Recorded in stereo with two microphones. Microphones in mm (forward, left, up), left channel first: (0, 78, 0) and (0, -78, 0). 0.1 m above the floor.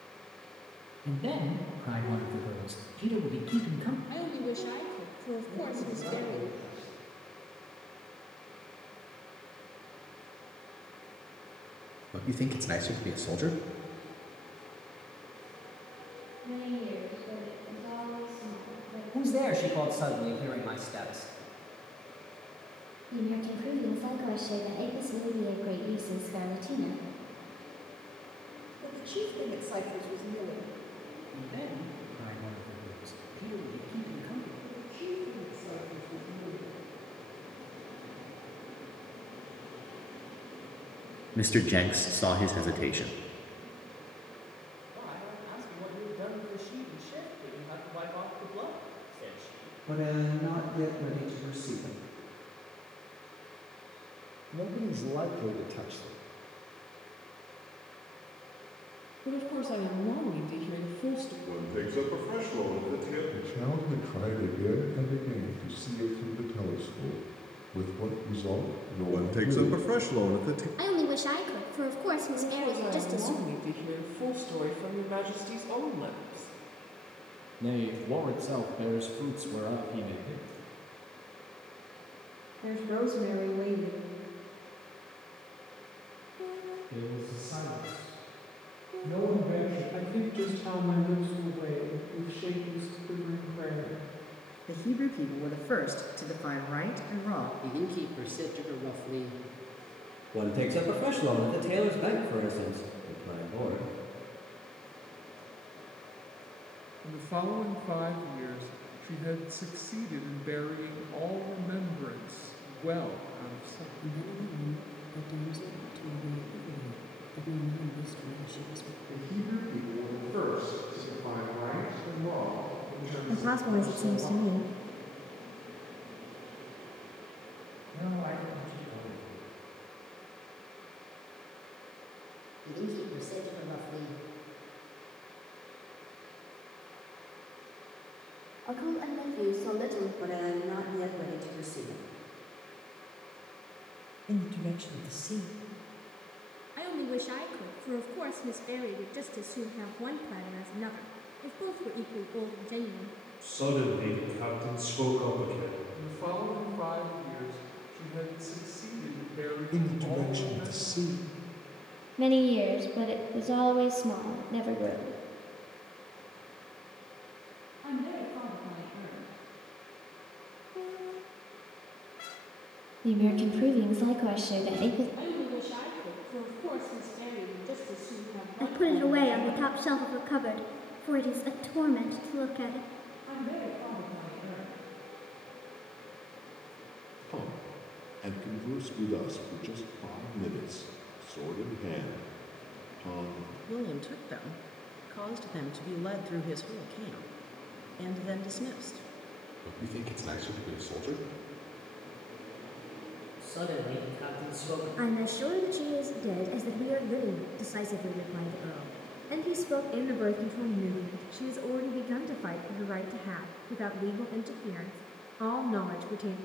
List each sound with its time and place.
1.1 s a man speaking: 40° right (ahead or behind), 3 m
4.1 s a woman speaking: 20° left (ahead or behind), 1.7 m
5.5 s a man speaking: 75° right (ahead or behind), 6 m
12.1 s a man speaking: 15° right (ahead or behind), 1.9 m
16.4 s a woman speaking: 60° right (ahead or behind), 5.5 m
19.1 s a man speaking: 10° right (ahead or behind), 4 m
23.1 s a woman speaking: 70° right (ahead or behind), 4 m
28.8 s a woman speaking: 35° right (ahead or behind), 4.5 m
31.3 s a man speaking: 25° right (ahead or behind), 2.0 m
34.6 s a woman speaking: 45° right (ahead or behind), 5.5 m
41.4 s a man speaking: 15° left (ahead or behind), 1.3 m
44.9 s a man speaking: 45° right (ahead or behind), 3.5 m
49.9 s a woman speaking: 50° right (ahead or behind), 5 m
54.5 s a man speaking: 45° right (ahead or behind), 2 m
59.2 s a woman speaking: 30° left (ahead or behind), 2.0 m
61.5 s a man speaking: 70° right (ahead or behind), 6.5 m
63.3 s a man speaking: 5° left (ahead or behind), 3 m
69.1 s a man speaking: 15° right (ahead or behind), 1.1 m
70.8 s a woman speaking: 25° right (ahead or behind), 1.2 m
72.3 s a woman speaking: 60° right (ahead or behind), 2.5 m
77.6 s a man speaking: 45° right (ahead or behind), 2.5 m
82.6 s a woman speaking: 70° right (ahead or behind), 4.5 m
86.9 s a man speaking: 65° right (ahead or behind), 6 m
89.9 s a woman speaking: 10° right (ahead or behind), 3.5 m
94.7 s a man speaking: 15° left (ahead or behind), 1.4 m
97.6 s a woman speaking: 10° right (ahead or behind), 2.0 m
100.3 s a man speaking: 45° right (ahead or behind), 2.5 m
107.0 s a woman speaking: 15° right (ahead or behind), 1.4 m
114.0 s a woman speaking: 30° left (ahead or behind), 1.5 m
119.1 s a man speaking: 75° right (ahead or behind), 5 m
123.3 s a woman speaking: 20° right (ahead or behind), 1.2 m
127.9 s a man speaking: 55° right (ahead or behind), 7 m
132.7 s a woman speaking: 55° right (ahead or behind), 5 m
138.7 s a woman speaking: 15° right (ahead or behind), 4 m
140.2 s a woman speaking: 20° right (ahead or behind), 5 m
144.3 s a man speaking: 20° right (ahead or behind), 2.5 m
146.8 s a woman speaking: 15° right (ahead or behind), 1.3 m
153.4 s a man speaking: 70° right (ahead or behind), 6.5 m
155.9 s a woman speaking: 20° right (ahead or behind), 5.5 m
159.7 s a man speaking: 25° right (ahead or behind), 2 m
162.2 s a woman speaking: 40° right (ahead or behind), 2 m
167.8 s a woman speaking: 40° right (ahead or behind), 4 m
173.0 s a woman speaking: 45° right (ahead or behind), 2.5 m
175.2 s a woman speaking: 20° right (ahead or behind), 3 m
178.6 s a woman speaking: 15° left (ahead or behind), 1.2 m
183.3 s a woman speaking: 70° right (ahead or behind), 4 m
187.3 s a man speaking: centre (ahead or behind), 2.5 m
193.7 s a woman speaking: 5° left (ahead or behind), 1.1 m
199.7 s a man speaking: 40° right (ahead or behind), 2.5 m
203.4 s a man speaking: 75° right (ahead or behind), 6 m
205.0 s a woman speaking: 15° right (ahead or behind), 1.2 m
209.9 s a woman speaking: 5° right (ahead or behind), 1.2 m